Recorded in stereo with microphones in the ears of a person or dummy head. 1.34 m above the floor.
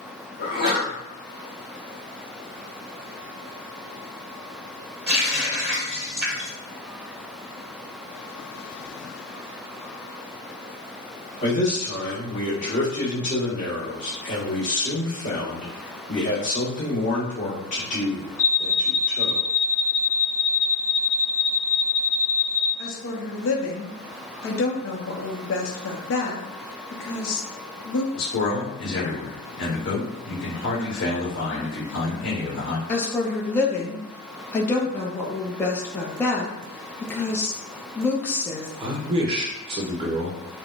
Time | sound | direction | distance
0.4 | a sneeze | 50° left (ahead or behind) | 1.7 m
5.1 | a running tap | 5° right (ahead or behind) | 1.5 m
11.4 | a man speaking | 40° left (ahead or behind) | 1.4 m
18.4 | an alarm | 45° left (ahead or behind) | 1.3 m
22.8 | a woman speaking | 70° left (ahead or behind) | 0.7 m
28.1 | a man speaking | 65° left (ahead or behind) | 0.9 m
32.9 | a woman speaking | 10° left (ahead or behind) | 0.6 m
38.8 | a man speaking | 25° right (ahead or behind) | 0.5 m